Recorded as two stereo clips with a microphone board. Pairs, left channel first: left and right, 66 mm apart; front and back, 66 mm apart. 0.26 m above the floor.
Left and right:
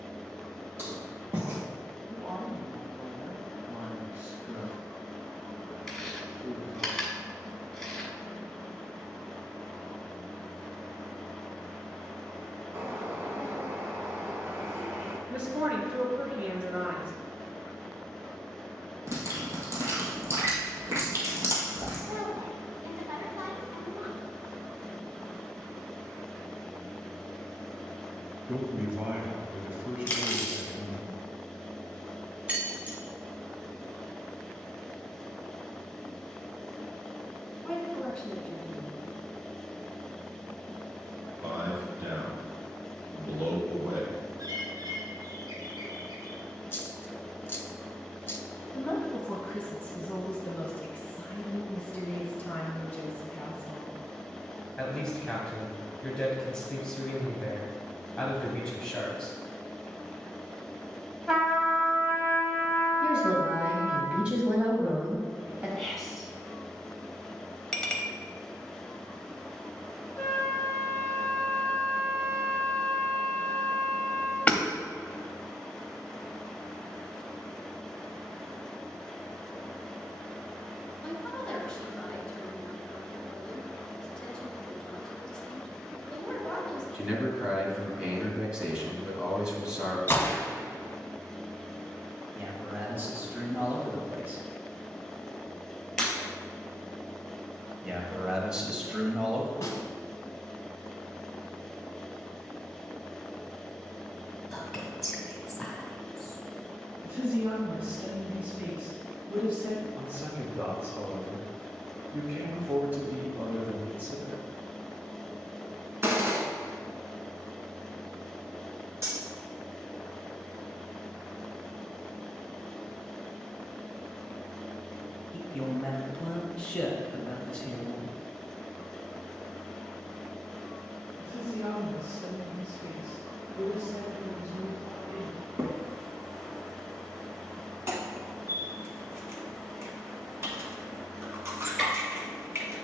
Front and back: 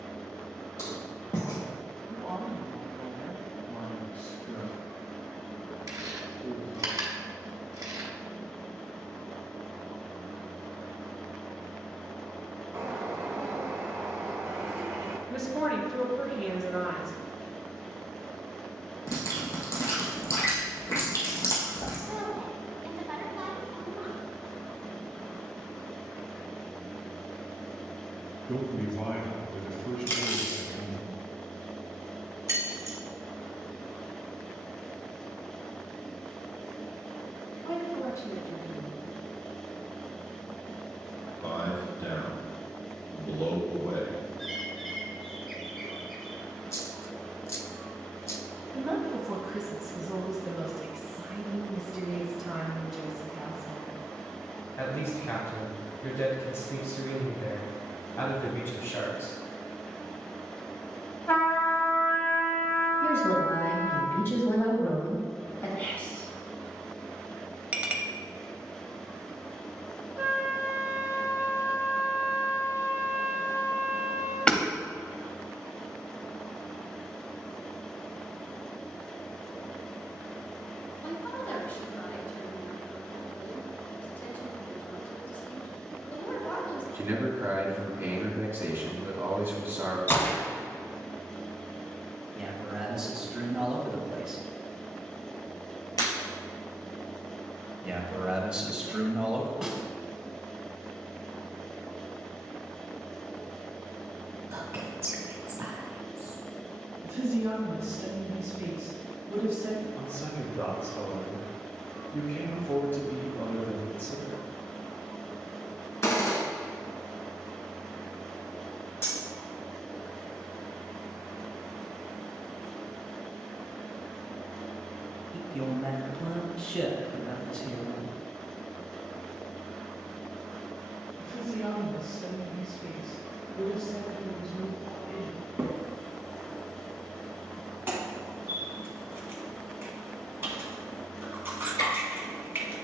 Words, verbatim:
Miss Marty, feel for hands and eyes. Don't be violent with the first words that come. Point of correction at your hand. Five down. Below away. The month before Christmas is always the most exciting, mysterious time in the Joseph household. At least, Captain, your dead can sleep serenely there, out of the reach of sharks. Here's the line in Beaches Willow Road, at Hess. My father tried to remind her carefully his attention to detail to a T, but Lord Barlow's... She never cried from pain or vexation, but always from sorrow. The apparatus is strewn all over the place. The apparatus is strewn all over. Look into his eyes. The physiognomist studying his face would have said, on second thoughts, however, you can't afford to be other than considerate. Keep your mouth plumb shut about this here one. The physiognomist studying his face would have said that there was no thought in it.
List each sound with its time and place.
0.8 s footsteps: 30° right, 2.5 m
2.1 s a woman speaking: 135° right, 1.1 m
3.6 s a man speaking: 45° right, 1.7 m
5.9 s chewing: 175° left, 1.2 m
12.7 s a bird: 135° right, 0.9 m
15.3 s a woman speaking: 80° right, 0.9 m
19.1 s dripping: 40° right, 1.7 m
22.1 s a woman speaking: 115° right, 1.5 m
28.5 s a man speaking: 60° right, 1.4 m
30.1 s cutlery clinking: 35° left, 1.2 m
32.5 s keys jangling: 155° right, 1.2 m
37.6 s a woman speaking: 10° left, 2.5 m
41.4 s a man speaking: 40° right, 2.5 m
44.4 s a bird: 90° right, 1.2 m
46.7 s a dropped coin: 35° left, 0.6 m
48.7 s a woman speaking: 100° left, 1.6 m
54.8 s a man speaking: 15° left, 1.5 m
61.3 s a trumpet: 15° right, 1.1 m
63.0 s a woman speaking: 25° right, 1.6 m
65.8 s whispering: straight ahead, 1.4 m
67.7 s a clink: 150° left, 0.7 m
70.2 s a flute: 135° left, 1.2 m
74.5 s hammering: 50° left, 0.8 m
81.0 s a woman speaking: 25° left, 1.4 m
86.9 s a man speaking: 160° right, 2 m
90.1 s a gunshot: 40° left, 1.2 m
92.3 s a man speaking: 110° right, 1.6 m
96.0 s breaking glass: straight ahead, 2.5 m
97.8 s a man speaking: 135° right, 0.9 m
99.6 s a snare drum: 100° left, 0.7 m
104.5 s whispering: straight behind, 1.9 m
107.0 s a woman speaking: 155° right, 1.8 m
110.0 s a man speaking: 45° right, 1.6 m
116.0 s a gunshot: 40° right, 1.1 m
119.0 s cutlery clinking: 45° right, 2.5 m
125.3 s a man speaking: 45° left, 1.1 m
131.2 s a woman speaking: 70° right, 1.6 m
135.6 s a crack: 130° right, 1.2 m
141.8 s ticking: straight ahead, 2.5 m